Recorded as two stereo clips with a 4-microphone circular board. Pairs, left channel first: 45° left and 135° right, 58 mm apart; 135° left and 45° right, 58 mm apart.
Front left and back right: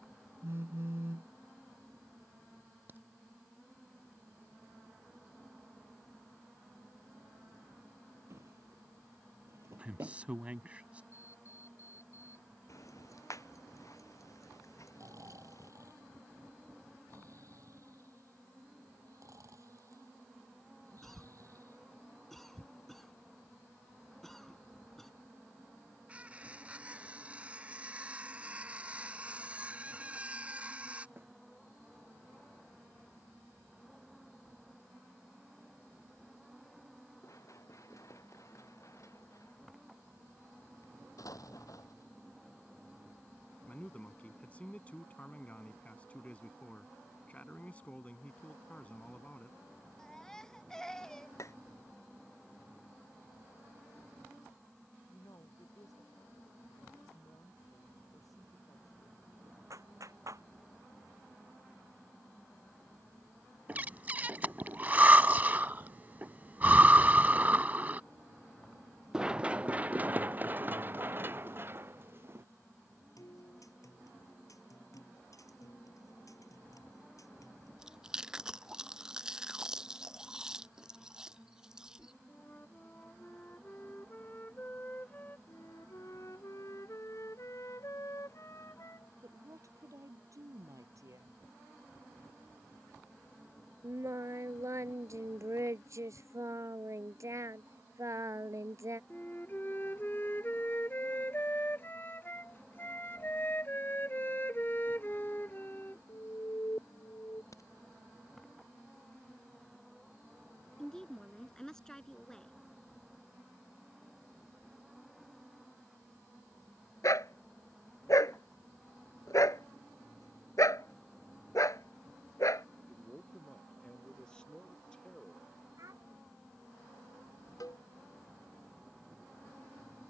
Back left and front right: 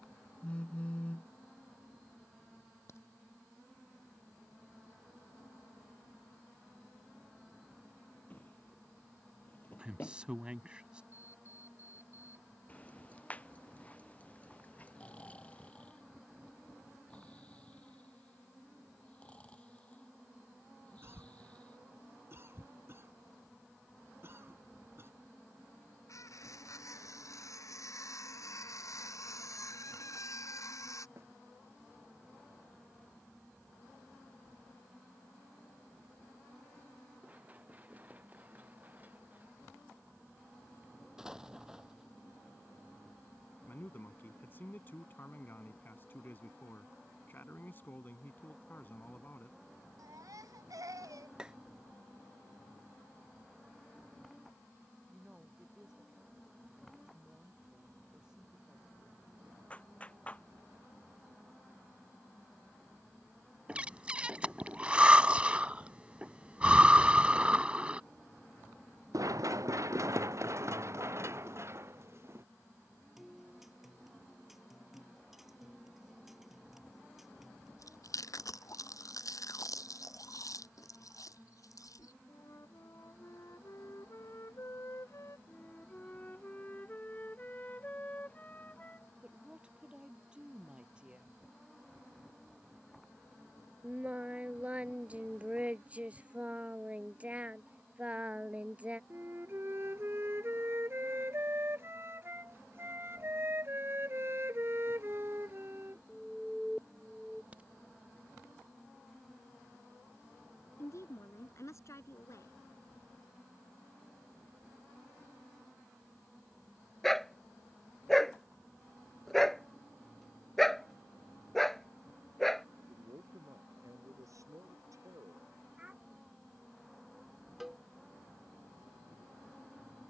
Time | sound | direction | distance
0.4 | a phone buzzing | 160° right | ?
2.9 | a crack | 170° left | ?
8.3 | a drawer | 165° right | ?
9.8 | a man speaking | 95° right | ?
11.1 | an alarm clock | 10° left | ?
12.7 | ticking | 70° left | ?
14.9 | snoring | 155° right | ?
21.0 | a cough | 35° right | ?
26.1 | cutlery clinking | 160° left | ?
31.2 | a snare drum | 85° right | ?
37.2 | running footsteps | 20° left | ?
41.2 | an explosion | 35° left | ?
43.7 | a man speaking | 100° left | ?
50.0 | a baby crying | 35° right | ?
51.4 | a pop | 30° left | ?
55.1 | a woman speaking | 30° left | ?
59.7 | a clap | 155° right | ?
63.7 | breathing | 100° right | ?
69.1 | running footsteps | 60° right | ?
73.2 | a guitar | 40° left | ?
77.8 | chewing | 150° left | ?
82.3 | a flute | 100° left | ?
85.5 | a flute | 75° left | ?
89.2 | a woman speaking | 115° right | ?
93.8 | singing | 110° right | ?
99.1 | a flute | 5° right | ?
106.1 | an alarm | 45° left | ?
107.5 | a crack | 20° left | ?
110.8 | a woman speaking | 125° left | ?
117.0 | a dog barking | 50° left | ?
122.9 | a man speaking | 30° right | ?
125.8 | a child speaking | 115° right | ?
127.6 | a cowbell | 40° left | ?